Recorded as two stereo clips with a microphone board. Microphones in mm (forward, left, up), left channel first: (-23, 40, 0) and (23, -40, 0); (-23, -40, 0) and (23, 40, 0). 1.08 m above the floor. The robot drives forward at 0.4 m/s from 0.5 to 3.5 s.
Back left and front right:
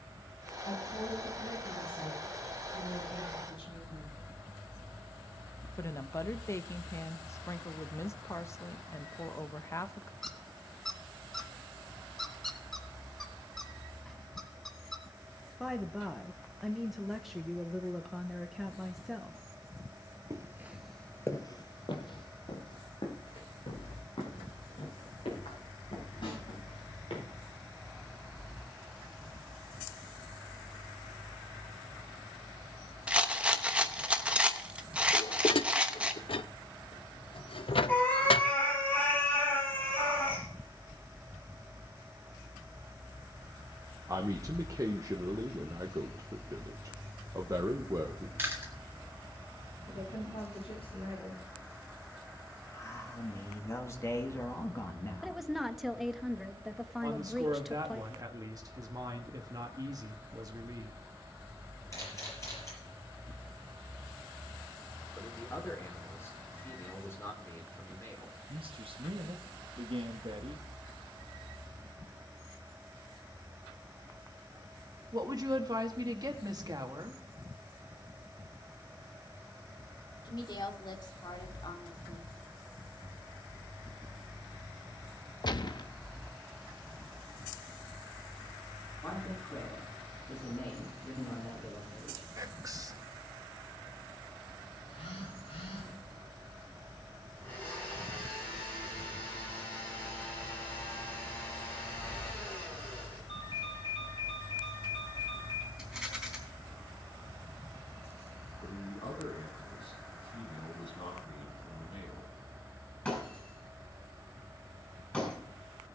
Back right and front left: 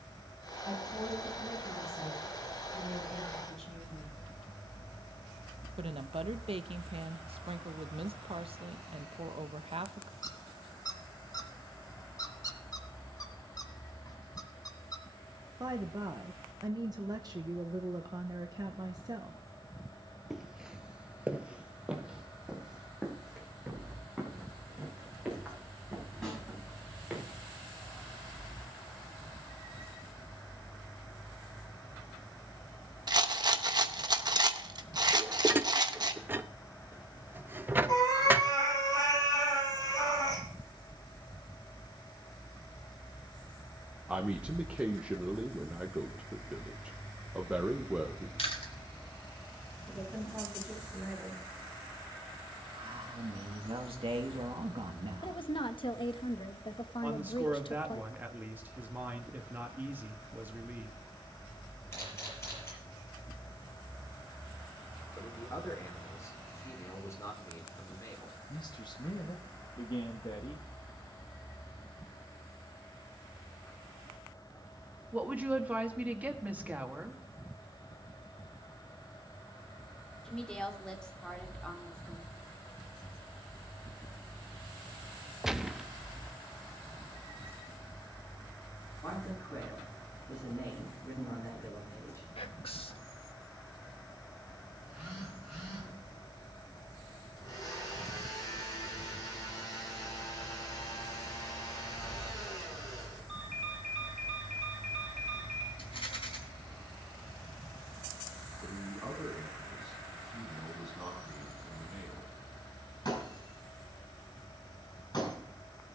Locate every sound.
0.7 s a woman speaking: 150° left, 5.5 m; by 4.2 s 155° left, 6.5 m
5.8 s a woman speaking: 60° left, 0.7 m
10.2 s a squeak: 155° right, 1.4 m
15.6 s a woman speaking: 25° left, 0.8 m
20.3 s footsteps: 25° right, 1.4 m; by 27.2 s 145° left, 10 m
26.2 s a snare drum: 155° left, 7 m
33.1 s a rattle: 20° left, 0.9 m
35.1 s dishes clattering: 125° left, 0.5 m
37.9 s a cat meowing: 170° right, 7.5 m
44.1 s a man speaking: 15° right, 1.0 m
48.4 s chewing: 125° right, 3 m
49.9 s a woman speaking: 140° left, 6.5 m
52.7 s a man speaking: 60° left, 2.0 m
55.2 s a woman speaking: 150° right, 1.0 m
57.0 s a man speaking: 10° right, 1.2 m
61.9 s a camera shutter: straight behind, 7.5 m
65.2 s a man speaking: 175° right, 3.5 m
68.5 s a man speaking: 80° right, 1.1 m
75.1 s a woman speaking: 15° right, 1.7 m
80.2 s a woman speaking: 160° left, 2 m
85.4 s a gunshot: 145° left, 0.6 m
89.0 s a man speaking: straight behind, 9 m
92.3 s whispering: 110° right, 1.1 m
94.8 s a phone buzzing: 145° left, 8 m
97.4 s a blender: 170° right, 8.5 m
103.3 s a ringtone: 150° left, 7.5 m
105.8 s a rattle: 145° right, 4 m
108.6 s a man speaking: 145° left, 7 m
113.0 s breaking glass: 165° right, 6.5 m